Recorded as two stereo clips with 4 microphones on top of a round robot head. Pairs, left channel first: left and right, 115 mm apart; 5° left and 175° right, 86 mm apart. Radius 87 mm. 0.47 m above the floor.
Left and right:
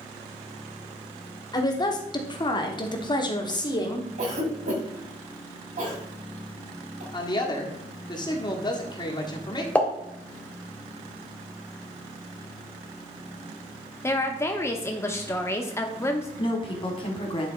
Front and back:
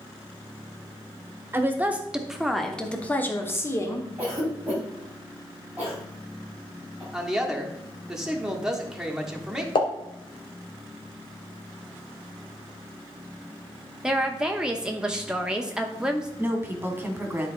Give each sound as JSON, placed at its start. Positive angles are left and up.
{"t": 1.5, "sound": "a woman speaking", "azimuth_deg": 130, "distance_m": 1.4}
{"t": 4.2, "sound": "a cough", "azimuth_deg": -100, "distance_m": 3.5}
{"t": 7.1, "sound": "a woman speaking", "azimuth_deg": 105, "distance_m": 1.6}
{"t": 9.8, "sound": "a pop", "azimuth_deg": 15, "distance_m": 2.0}
{"t": 14.0, "sound": "a woman speaking", "azimuth_deg": 115, "distance_m": 0.8}
{"t": 16.4, "sound": "a woman speaking", "azimuth_deg": 120, "distance_m": 1.7}